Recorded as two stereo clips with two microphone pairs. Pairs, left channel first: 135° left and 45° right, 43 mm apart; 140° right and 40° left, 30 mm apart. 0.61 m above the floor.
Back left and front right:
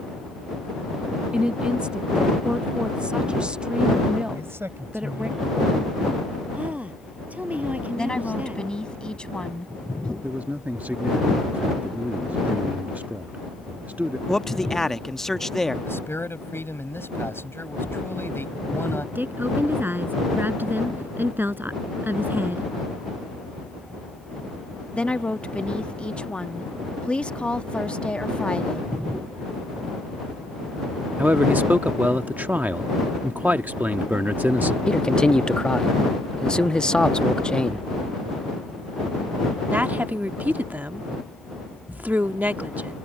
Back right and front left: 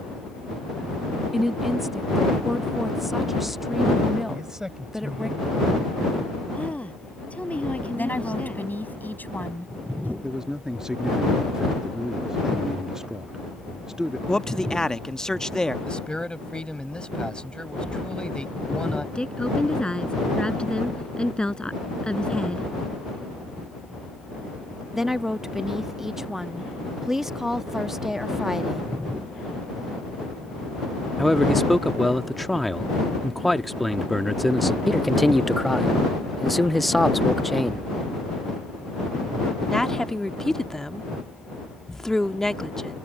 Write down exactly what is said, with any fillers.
In an instant, it poured forth such a stream of milk that it ran. Ah, tell me how I can. Then I wrote that. beneath each one. There was nothing significant about the rules being described. Stood Go up to the attic and search there. The spirit of freedom in this passenger was truly the one I... Dick opened his eyes, rubbed them, and felt of his head. Then I wrote beneath each one, please call Thursday or Friday. However, he spoke up well at the trial, and quite explained Bernard's innocence. Peter continued to cry, and soon his sobs woke Jane. Not having repeated them through negligence.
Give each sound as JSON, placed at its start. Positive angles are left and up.
{"t": 1.3, "sound": "a woman speaking", "azimuth_deg": -40}
{"t": 4.3, "sound": "a man speaking", "azimuth_deg": -35}
{"t": 6.5, "sound": "a woman speaking", "azimuth_deg": -100}
{"t": 8.0, "sound": "a woman speaking", "azimuth_deg": -155}
{"t": 10.2, "sound": "a man speaking", "azimuth_deg": -25}
{"t": 14.3, "sound": "a man speaking", "azimuth_deg": -160}
{"t": 15.8, "sound": "a man speaking", "azimuth_deg": 155}
{"t": 19.1, "sound": "a woman speaking", "azimuth_deg": -80}
{"t": 24.9, "sound": "a woman speaking", "azimuth_deg": 105}
{"t": 31.2, "sound": "a man speaking", "azimuth_deg": -55}
{"t": 34.9, "sound": "a man speaking", "azimuth_deg": 135}
{"t": 39.7, "sound": "a woman speaking", "azimuth_deg": -75}